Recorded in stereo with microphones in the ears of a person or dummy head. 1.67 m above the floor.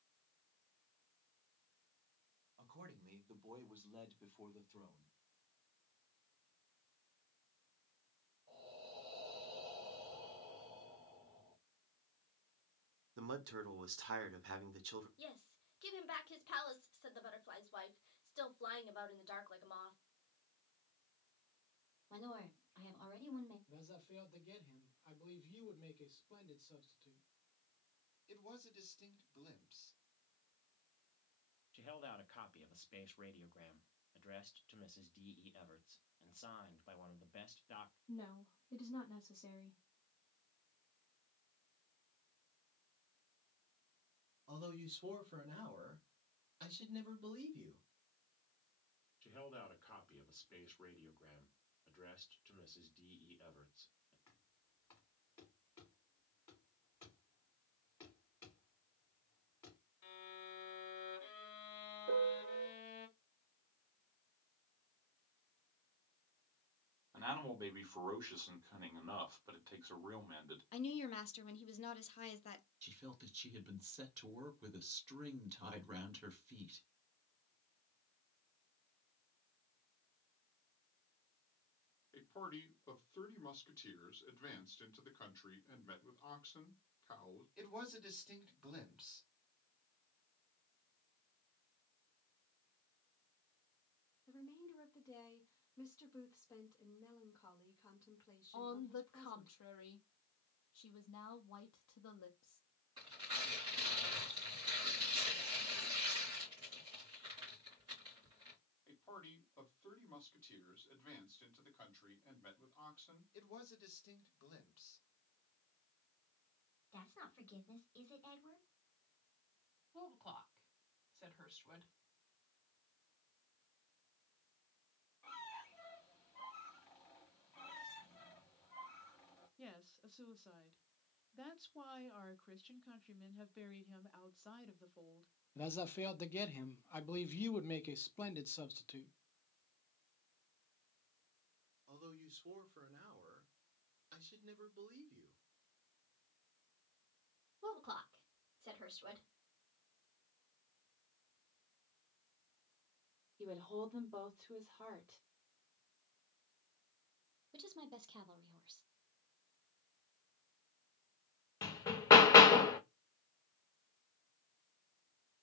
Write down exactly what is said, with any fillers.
Accordingly, the boy was led before the throne. The Mud Turtle was tired of having the children. Yes, give him back his palace, said the butterfly's wife, still flying about in the dark like a moth. My lord, I have already one man. As I failed to get him, I believe you would make a splendid substitute. It was a distinct glimpse. She held out a copy of a space radiogram, addressed to Missus D E Everts, and signed by one of the best doc... No, it is not necessary. Although you swore for an hour, I should never believe you. She held out a copy of a space radiogram, addressed to Missus D E Everts. An animal may be ferocious and cunning enough, but it takes a real man to... I knew your master when he was not as high as that... She felt that she had been set to work with a string tied round her feet. A party of thirty musketeers advanced into the country and met with oxen, cows... It was a distinct glimpse. The remainder of the day, Mister Booth spent in melancholy contemplation. On the contrary, she was now white to the lips. A party of thirty musketeers advanced into the country and met with oxen. It was a distinct glimpse. That's not forgiveness, is it, Edward? Twelve o'clock, said Hurstwood. Yes, a suicide. That's why our Christian countrymen have buried him outside of the fold. And as I failed to get him, I believe you would make a splendid substitute. Although you swore for an hour, I should never believe you. Twelve o'clock, said Hurstwood. He would hold them both to his heart. Which is my best cavalry horse?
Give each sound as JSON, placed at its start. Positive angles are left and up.
{"t": 2.6, "sound": "a man speaking", "side_deg": -60, "distance_m": 0.7}
{"t": 8.5, "sound": "breathing", "side_deg": -25, "distance_m": 1.6}
{"t": 13.2, "sound": "a man speaking", "side_deg": -60, "distance_m": 0.5}
{"t": 15.2, "sound": "a woman speaking", "side_deg": 60, "distance_m": 1.0}
{"t": 22.1, "sound": "a woman speaking", "side_deg": -10, "distance_m": 1.7}
{"t": 23.7, "sound": "a man speaking", "side_deg": 30, "distance_m": 1.2}
{"t": 28.3, "sound": "a man speaking", "side_deg": 40, "distance_m": 1.3}
{"t": 31.7, "sound": "a man speaking", "side_deg": 40, "distance_m": 0.7}
{"t": 38.1, "sound": "a woman speaking", "side_deg": 25, "distance_m": 0.8}
{"t": 44.5, "sound": "a man speaking", "side_deg": -40, "distance_m": 1.1}
{"t": 49.2, "sound": "a man speaking", "side_deg": 10, "distance_m": 1.1}
{"t": 54.3, "sound": "knocking", "side_deg": 15, "distance_m": 1.9}
{"t": 60.0, "sound": "a violin", "side_deg": 40, "distance_m": 1.7}
{"t": 62.1, "sound": "a piano", "side_deg": -60, "distance_m": 0.5}
{"t": 67.1, "sound": "a man speaking", "side_deg": -15, "distance_m": 0.8}
{"t": 70.7, "sound": "a woman speaking", "side_deg": 35, "distance_m": 0.6}
{"t": 72.8, "sound": "a woman speaking", "side_deg": -20, "distance_m": 1.1}
{"t": 82.1, "sound": "a man speaking", "side_deg": 20, "distance_m": 1.8}
{"t": 87.6, "sound": "a man speaking", "side_deg": 0, "distance_m": 1.8}
{"t": 94.3, "sound": "a woman speaking", "side_deg": 15, "distance_m": 0.8}
{"t": 98.5, "sound": "a woman speaking", "side_deg": 85, "distance_m": 0.6}
{"t": 103.0, "sound": "tearing paper", "side_deg": -25, "distance_m": 1.8}
{"t": 108.9, "sound": "a man speaking", "side_deg": 15, "distance_m": 1.6}
{"t": 113.3, "sound": "a man speaking", "side_deg": 70, "distance_m": 1.0}
{"t": 116.9, "sound": "a woman speaking", "side_deg": 15, "distance_m": 1.9}
{"t": 119.9, "sound": "a woman speaking", "side_deg": 5, "distance_m": 1.8}
{"t": 125.2, "sound": "a squeak", "side_deg": 10, "distance_m": 1.1}
{"t": 129.6, "sound": "a woman speaking", "side_deg": 0, "distance_m": 0.6}
{"t": 135.6, "sound": "a man speaking", "side_deg": 10, "distance_m": 0.5}
{"t": 141.9, "sound": "a man speaking", "side_deg": -40, "distance_m": 0.6}
{"t": 147.6, "sound": "a woman speaking", "side_deg": -25, "distance_m": 1.3}
{"t": 153.4, "sound": "a woman speaking", "side_deg": -5, "distance_m": 1.5}
{"t": 157.5, "sound": "a woman speaking", "side_deg": -25, "distance_m": 0.6}
{"t": 161.6, "sound": "hammering", "side_deg": 20, "distance_m": 0.5}